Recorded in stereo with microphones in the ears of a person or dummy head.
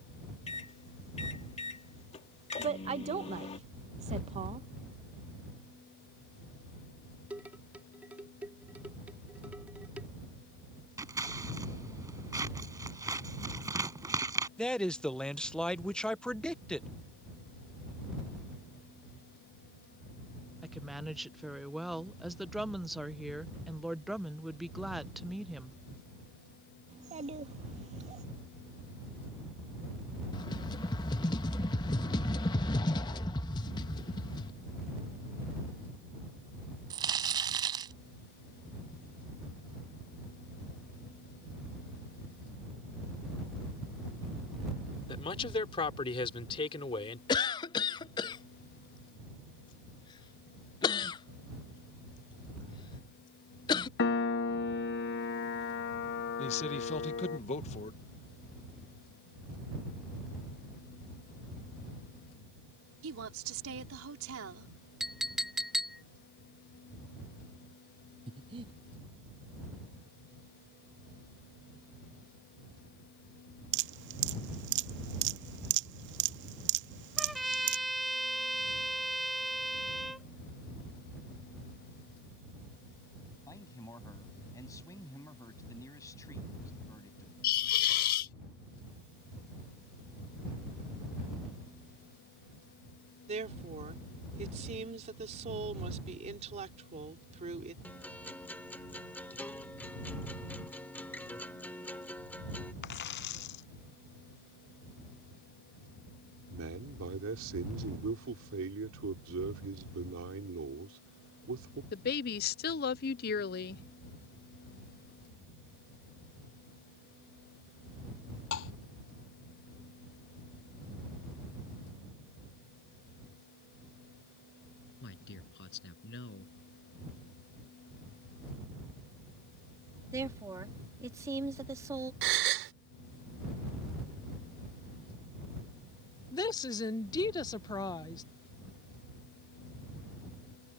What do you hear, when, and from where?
0.5 s a microwave: 35° left (ahead or behind)
2.6 s a woman speaking: 35° right (ahead or behind)
7.3 s dishes clattering: 10° right (ahead or behind)
11.0 s scissors: 15° right (ahead or behind)
14.6 s a man speaking: 5° left (ahead or behind)
20.6 s a woman speaking: centre (ahead or behind)
26.9 s a child speaking: 35° right (ahead or behind)
30.3 s a rattle: 25° left (ahead or behind)
36.9 s crumpling: 20° right (ahead or behind)
45.1 s a man speaking: 30° left (ahead or behind)
47.3 s a cough: 25° left (ahead or behind)
54.0 s a piano: 60° left (ahead or behind)
56.4 s a man speaking: 35° left (ahead or behind)
63.0 s a woman speaking: 75° right (ahead or behind)
65.0 s a clink: centre (ahead or behind)
68.3 s breathing: 25° right (ahead or behind)
73.7 s dripping: 60° right (ahead or behind)
77.2 s a trumpet: centre (ahead or behind)
83.5 s a man speaking: 20° left (ahead or behind)
87.4 s a hiss: 55° left (ahead or behind)
93.3 s a woman speaking: 35° right (ahead or behind)
97.8 s a guitar: 10° left (ahead or behind)
102.8 s a dropped coin: 60° left (ahead or behind)
106.5 s a man speaking: 70° right (ahead or behind)
111.9 s a woman speaking: 45° left (ahead or behind)
118.5 s tapping: 70° left (ahead or behind)
125.0 s a man speaking: 60° left (ahead or behind)
130.1 s a woman speaking: 15° right (ahead or behind)
132.2 s a gasp: 55° right (ahead or behind)
136.3 s a woman speaking: 20° left (ahead or behind)